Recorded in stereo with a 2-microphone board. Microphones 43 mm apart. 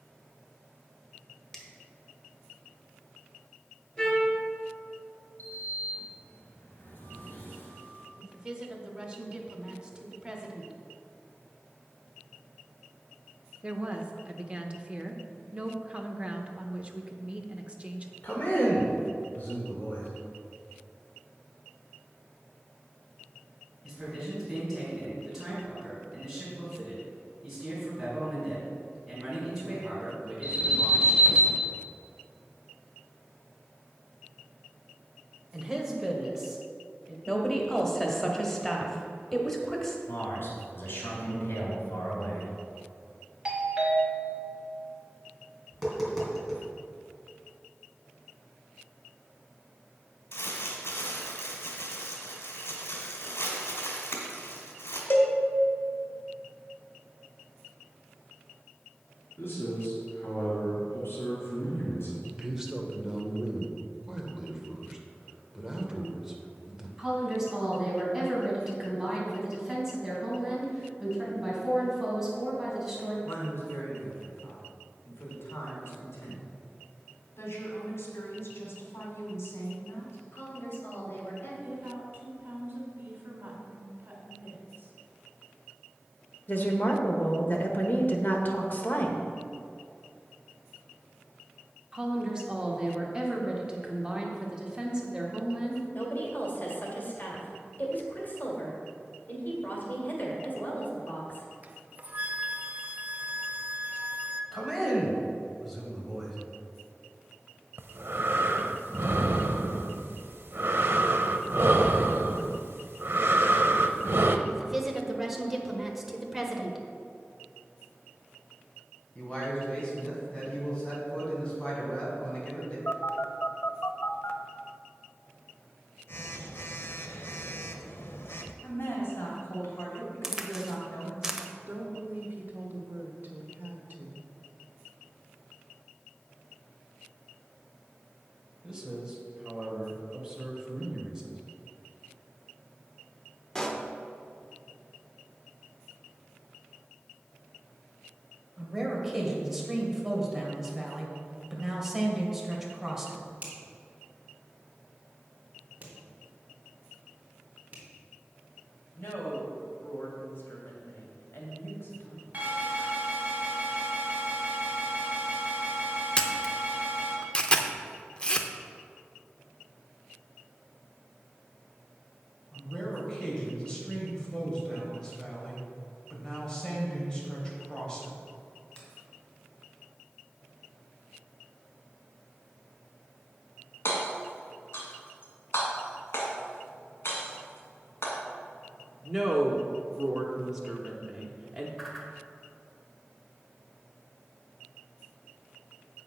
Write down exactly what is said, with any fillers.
The visit of the Russian diplomats to the president. There was, I began to fear, no common ground on which we could meet and exchange. Come in, resumed the voice. His provisions being taken in, the time proper, and the ship well fitted, he steered for Bebo on the Nib, and running into a harbor, waited for the long ships. And his business, and nobody else has such a staff. It was quick. Mars was a shrunken tail far away. This is, however, absurd for many reasons. Paced up and down the river, quietly at first, but afterwards... The Hollanders, while they were ever ready to combine for the defense of their homeland when threatened by foreign foes or by the destroyed... One was very good for the thought, and for the time was content. Does your own experience justify you in saying that? Hollanders, while they were ever about two pounds of beef for mutton cut in bits. It is remarkable that Eponine did not talk slang. Hollanders all, they were ever ready to combine for the defense of their homeland. Nobody else has such a staff. It was Quicksilver, and he brought me hither as well as the box. Come in, resumed the voice. The visit of the Russian diplomats to the president. He wires Waysmith that he will set foot in the spider web when they get a dip. A man is not cold-hearted because he does not know. Don't believe he told a word till he had to. This is, however, absurd for many reasons. On rare occasions, the stream flows down this valley, but now sand dunes stretch across it. No, roared Mister Bentley, and mixed. On rare occasions, the stream flows down this valley, but now sand dunes stretch across it. No, roared Mister Bentley, and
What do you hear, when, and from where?
1.5 s a finger snap: 15° left (ahead or behind), 1.3 m
4.0 s a trumpet: 20° left (ahead or behind), 2 m
5.4 s a sliding door: 50° left (ahead or behind), 2 m
8.2 s a woman speaking: 20° right (ahead or behind), 1.2 m
13.6 s a woman speaking: 25° right (ahead or behind), 0.8 m
18.2 s a man speaking: 45° left (ahead or behind), 1.3 m
23.8 s a man speaking: 5° right (ahead or behind), 3 m
30.4 s an alarm: 25° right (ahead or behind), 2.5 m
35.5 s a man speaking: 10° right (ahead or behind), 1.8 m
37.3 s a woman speaking: 10° left (ahead or behind), 1.1 m
40.1 s a man speaking: 65° left (ahead or behind), 3 m
43.5 s a doorbell: 15° right (ahead or behind), 2 m
45.7 s tapping: 5° left (ahead or behind), 2.5 m
50.3 s crumpling: 70° left (ahead or behind), 1.8 m
55.1 s a cowbell: 60° left (ahead or behind), 1.3 m
59.4 s a man speaking: 70° left (ahead or behind), 3.5 m
62.2 s a man speaking: 10° right (ahead or behind), 1.3 m
67.0 s a woman speaking: 10° right (ahead or behind), 3 m
73.2 s a man speaking: 80° left, 3 m
77.4 s a woman speaking: 75° left (ahead or behind), 2.5 m
80.3 s a woman speaking: 60° left (ahead or behind), 3 m
81.6 s a woman speaking: 45° right (ahead or behind), 2 m
86.5 s a woman speaking: 50° left (ahead or behind), 1.2 m
91.9 s a woman speaking: 20° right (ahead or behind), 1.3 m
95.9 s a woman speaking: 45° left (ahead or behind), 1.8 m
101.6 s a flute: 40° right (ahead or behind), 0.7 m
104.5 s a man speaking: 5° left (ahead or behind), 2.5 m
107.8 s breathing: 55° right (ahead or behind), 0.6 m
114.5 s a woman speaking: 5° right (ahead or behind), 1.3 m
119.2 s a man speaking: 25° left (ahead or behind), 3.5 m
122.9 s a phone buzzing: 65° left (ahead or behind), 0.6 m
128.6 s a woman speaking: 70° left (ahead or behind), 3 m
130.2 s a crack: 10° right (ahead or behind), 0.7 m
131.7 s a woman speaking: 50° right (ahead or behind), 1.2 m
138.6 s a man speaking: 15° right (ahead or behind), 1.8 m
143.6 s a pop: 20° left (ahead or behind), 0.8 m
148.6 s a man speaking: 10° right (ahead or behind), 1.8 m
153.4 s a finger snap: 35° right (ahead or behind), 2 m
158.9 s a woman speaking: 65° left (ahead or behind), 2.5 m
162.3 s an alarm: 35° right (ahead or behind), 2.5 m
166.2 s a camera shutter: 25° left (ahead or behind), 0.7 m
172.5 s a man speaking: 20° left (ahead or behind), 3 m
178.8 s a finger snap: 25° left (ahead or behind), 2 m
183.8 s hammering: 70° left (ahead or behind), 2 m
189.0 s a woman speaking: 15° right (ahead or behind), 1.0 m
191.8 s a whoosh: 5° left (ahead or behind), 1.3 m